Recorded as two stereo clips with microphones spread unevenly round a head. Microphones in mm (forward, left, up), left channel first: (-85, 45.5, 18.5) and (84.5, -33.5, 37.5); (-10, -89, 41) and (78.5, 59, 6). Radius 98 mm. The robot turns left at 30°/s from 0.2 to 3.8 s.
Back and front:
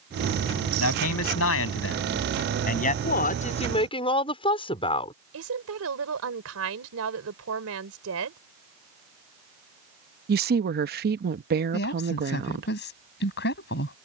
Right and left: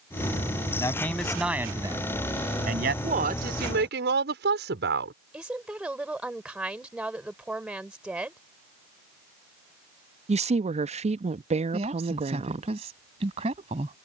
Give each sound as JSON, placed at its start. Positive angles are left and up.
{"t": 0.8, "sound": "a man speaking", "azimuth_deg": 165}
{"t": 3.0, "sound": "a woman speaking", "azimuth_deg": 115}
{"t": 5.3, "sound": "a woman speaking", "azimuth_deg": -25}
{"t": 10.3, "sound": "a woman speaking", "azimuth_deg": 15}
{"t": 11.7, "sound": "a woman speaking", "azimuth_deg": 120}